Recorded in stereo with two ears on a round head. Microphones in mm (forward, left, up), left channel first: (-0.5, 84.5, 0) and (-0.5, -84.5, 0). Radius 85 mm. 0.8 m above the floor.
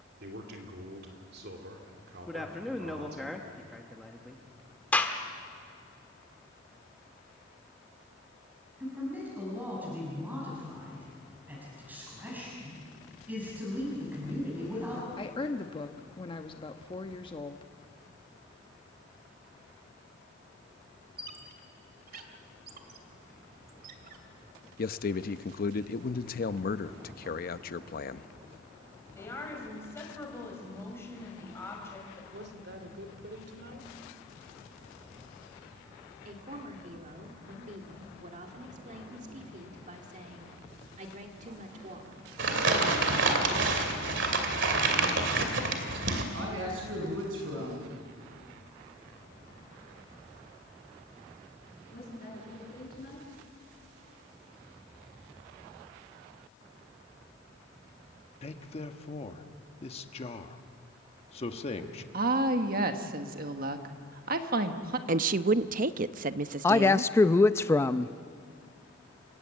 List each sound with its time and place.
0.2 s a man speaking: 55° right (ahead or behind), 3 m
2.3 s a man speaking: centre (ahead or behind), 1.3 m
4.9 s a gunshot: 10° left (ahead or behind), 1.6 m
8.8 s a man speaking: 10° right (ahead or behind), 6.5 m
15.2 s a woman speaking: 25° left (ahead or behind), 0.9 m
21.2 s a squeak: 50° right (ahead or behind), 2.0 m
24.8 s a man speaking: 50° left (ahead or behind), 0.7 m
29.1 s a woman speaking: 15° left (ahead or behind), 5 m
32.3 s a woman speaking: 60° right (ahead or behind), 2.5 m
36.2 s a woman speaking: 40° right (ahead or behind), 2 m
42.4 s crumpling: 65° right (ahead or behind), 2.5 m
46.3 s a woman speaking: 75° right (ahead or behind), 7.5 m
51.9 s a woman speaking: 50° left (ahead or behind), 8.5 m
58.4 s a man speaking: 30° left (ahead or behind), 1.3 m
62.1 s a woman speaking: 50° right (ahead or behind), 1.4 m
65.1 s a woman speaking: 45° right (ahead or behind), 0.6 m
66.6 s a woman speaking: 15° left (ahead or behind), 0.5 m